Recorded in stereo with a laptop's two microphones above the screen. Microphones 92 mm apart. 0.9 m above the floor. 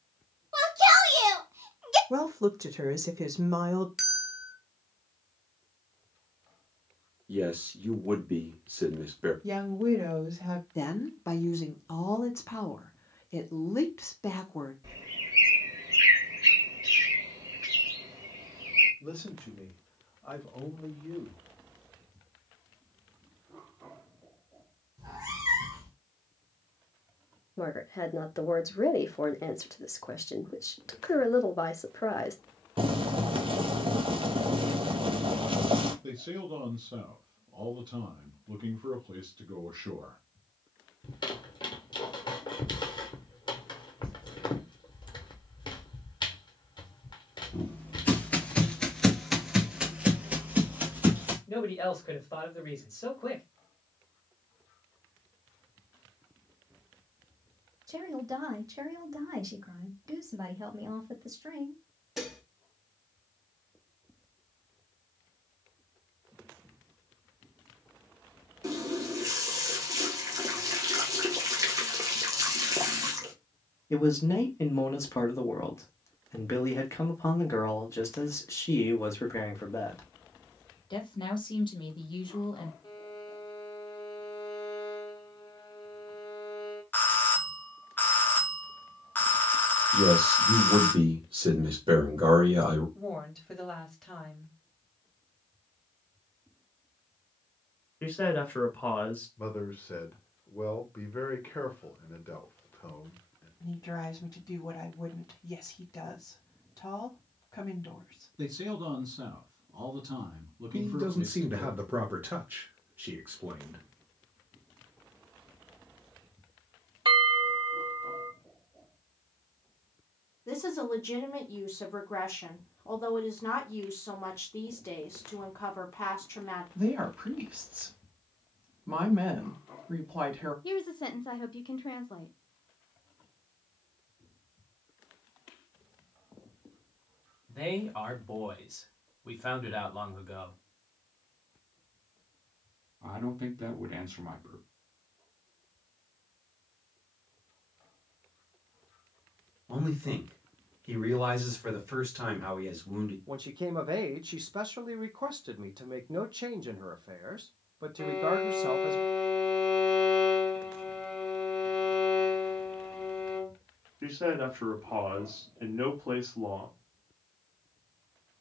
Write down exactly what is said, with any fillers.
I'll kill you! Ralph looked at her as if his mild... Yes, you would be, said Miss Bear. Young widows have... Then, by using all its power, it leaps backward. Listen to me. I've only you. Margaret had not the words ready for an answer to this question, which took her a little by surprise. They sailed on south, all the time, looking for a place to go ashore. Nobody else could have thought of the reason so quick. Cherry will die, Cherry will die, she cried. Do somebody help me off with the string. It was night in Mona's part of the world, and Billy had come upon the girl just as she was preparing for bed. Death now seemed to me the usual and... Yes, you would be, said Miss Berengaria. I warned for the last time. She said after a pause. Mother said, well, be very careful in a doubtful tone. He drives me to do what I wouldn't. Yes, he does. Tall, come indoors. They sailed on south, all the time, looking he for... He doesn't seem to have the proper touch, she explained. This is a legitimate use of regression, although it is not used so much these days to uncover past traumatic... They are priests. My men, replied Herr... Here's a sentence I hope you can translate. They are boys. We found it out long ago. I don't think that would answer my group. Only think. He realizes for the first time how he has wounded... When she came of age, she specially requested me to make no change in her affairs, but to regard herself as... She said after a pause, in no place long.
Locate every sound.
0.5 s a shout: 50° right (ahead or behind), 1.8 m; by 2.0 s centre (ahead or behind), 0.6 m
2.1 s a woman speaking: 35° right (ahead or behind), 0.6 m
4.0 s a bell: 5° right (ahead or behind), 0.6 m
7.3 s a man speaking: 20° right (ahead or behind), 0.9 m
9.4 s a woman speaking: 40° right (ahead or behind), 1.1 m
10.8 s a woman speaking: 30° left (ahead or behind), 0.7 m
14.8 s a bird: 40° right (ahead or behind), 1.9 m
19.0 s a man speaking: 15° left (ahead or behind), 1.4 m
25.0 s a cat meowing: 45° right (ahead or behind), 1.2 m
27.6 s a woman speaking: 35° left (ahead or behind), 0.6 m
32.8 s boiling: 70° right (ahead or behind), 0.6 m
36.0 s a man speaking: 50° right (ahead or behind), 0.9 m
41.0 s a squeak: 55° left (ahead or behind), 0.8 m
47.5 s footsteps: 25° left (ahead or behind), 1.3 m; by 51.4 s 20° right (ahead or behind), 1.7 m
51.5 s a man speaking: 35° left (ahead or behind), 1.3 m
57.9 s a woman speaking: 40° right (ahead or behind), 1.1 m
62.2 s dishes clattering: 5° right (ahead or behind), 0.9 m
68.6 s a running tap: 40° right (ahead or behind), 0.6 m
73.9 s a man speaking: 30° left (ahead or behind), 0.8 m
80.9 s a woman speaking: 60° left (ahead or behind), 0.9 m
82.8 s a violin: 50° left (ahead or behind), 0.7 m
86.9 s a doorbell: 20° left (ahead or behind), 0.8 m
89.9 s a man speaking: 65° right (ahead or behind), 1.1 m
93.0 s a woman speaking: 5° left (ahead or behind), 1.7 m
98.0 s a man speaking: 20° left (ahead or behind), 1.7 m
99.4 s a man speaking: 20° left (ahead or behind), 1.1 m
103.6 s a woman speaking: 40° left (ahead or behind), 1.1 m
108.4 s a man speaking: 45° right (ahead or behind), 2 m
110.7 s a man speaking: 20° right (ahead or behind), 0.8 m
117.0 s a bell: 60° right (ahead or behind), 0.9 m
120.5 s a woman speaking: 30° left (ahead or behind), 0.9 m
126.8 s a woman speaking: 15° right (ahead or behind), 1.6 m
130.6 s a woman speaking: 55° left (ahead or behind), 0.6 m
137.5 s a man speaking: centre (ahead or behind), 1.6 m
143.0 s a man speaking: 45° right (ahead or behind), 1.9 m
149.7 s a man speaking: 30° right (ahead or behind), 1.8 m
153.3 s a man speaking: 50° right (ahead or behind), 0.5 m
158.0 s a violin: 5° left (ahead or behind), 0.7 m
164.0 s a man speaking: 30° right (ahead or behind), 1.8 m